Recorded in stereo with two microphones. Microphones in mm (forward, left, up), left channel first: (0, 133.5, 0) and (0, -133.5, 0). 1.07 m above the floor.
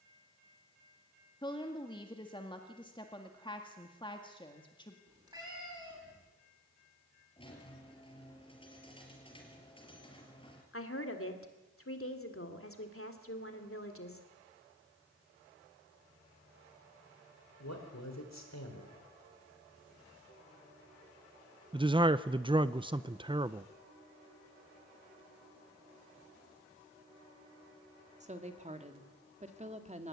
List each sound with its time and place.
1.4 s a woman speaking: 15° left (ahead or behind), 1.9 m
5.1 s a cat meowing: 15° right (ahead or behind), 7 m
7.4 s a squeak: 20° left (ahead or behind), 4.5 m
10.7 s a woman speaking: 55° left (ahead or behind), 2.5 m
17.6 s a man speaking: 80° left, 4.5 m
21.7 s a man speaking: 20° right (ahead or behind), 0.5 m
28.2 s a woman speaking: 25° right (ahead or behind), 1.9 m